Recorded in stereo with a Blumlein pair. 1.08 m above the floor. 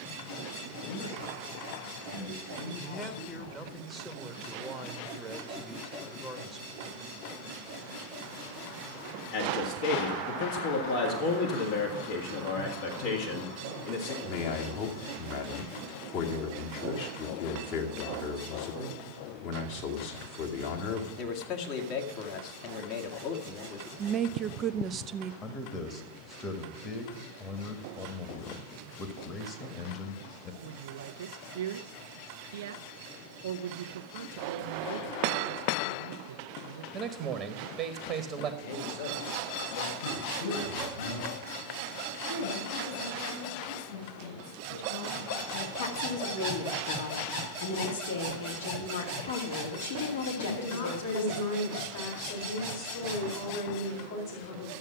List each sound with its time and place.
0.8 s a man speaking: 60° left, 8 m
2.8 s a man speaking: 5° right, 1.2 m
9.3 s a man speaking: 55° left, 2 m
14.2 s a man speaking: 45° left, 2 m
21.2 s a man speaking: 40° left, 1.8 m
24.0 s a woman speaking: 25° right, 0.7 m
25.4 s a man speaking: 20° left, 1.8 m
30.6 s a woman speaking: 60° right, 0.7 m
36.9 s a man speaking: 25° right, 1.2 m
38.6 s a man speaking: 55° left, 4 m
40.0 s a man speaking: 60° left, 8.5 m
42.3 s a woman speaking: 55° left, 6 m
45.8 s a woman speaking: 60° left, 2.5 m
50.4 s a woman speaking: 60° left, 3 m